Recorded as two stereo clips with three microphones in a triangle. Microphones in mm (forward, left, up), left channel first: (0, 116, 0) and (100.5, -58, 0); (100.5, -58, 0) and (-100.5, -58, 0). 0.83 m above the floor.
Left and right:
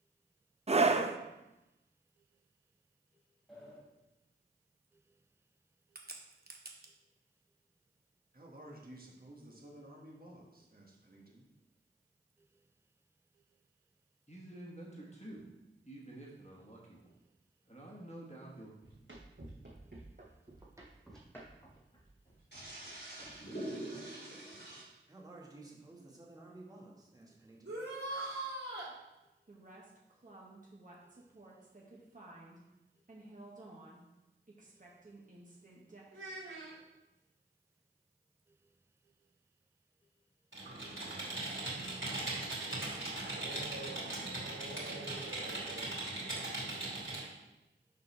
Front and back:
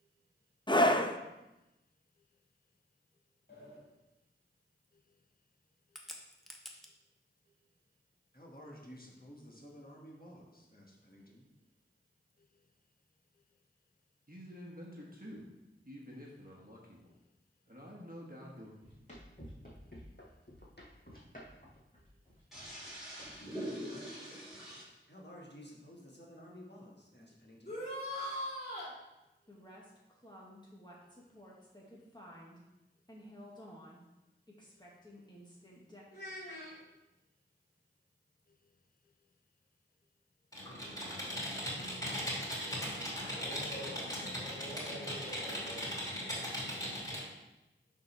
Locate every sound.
0.7 s a scream: 45° right, 0.5 m
3.5 s a sliding door: 35° left, 2.5 m
6.0 s a crack: 90° right, 0.8 m
8.3 s a man speaking: 30° right, 1.3 m
14.3 s a man speaking: 160° left, 1.1 m
18.8 s running footsteps: 55° right, 3 m; by 23.4 s 75° left, 4 m
22.5 s a toilet flushing: 90° left, 3 m
25.1 s a man speaking: 10° left, 1.4 m
27.6 s a shout: 45° right, 3 m
29.5 s a woman speaking: 60° right, 1.1 m
36.1 s a child speaking: 40° right, 2.5 m
40.5 s typing on a keyboard: 75° right, 2.5 m